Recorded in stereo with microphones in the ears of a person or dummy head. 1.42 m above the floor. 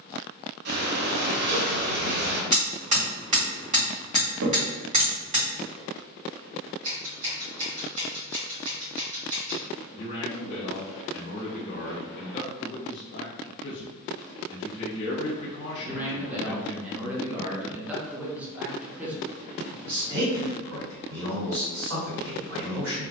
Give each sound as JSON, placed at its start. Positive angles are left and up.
{"t": 0.7, "sound": "breathing", "side_deg": -55, "distance_m": 0.8}
{"t": 2.5, "sound": "hammering", "side_deg": -45, "distance_m": 1.4}
{"t": 4.4, "sound": "a crack", "side_deg": -60, "distance_m": 0.7}
{"t": 6.8, "sound": "scissors", "side_deg": -80, "distance_m": 1.9}
{"t": 9.9, "sound": "a man speaking", "side_deg": 45, "distance_m": 0.7}
{"t": 15.8, "sound": "a man speaking", "side_deg": -5, "distance_m": 0.6}
{"t": 19.9, "sound": "a man speaking", "side_deg": -85, "distance_m": 1.9}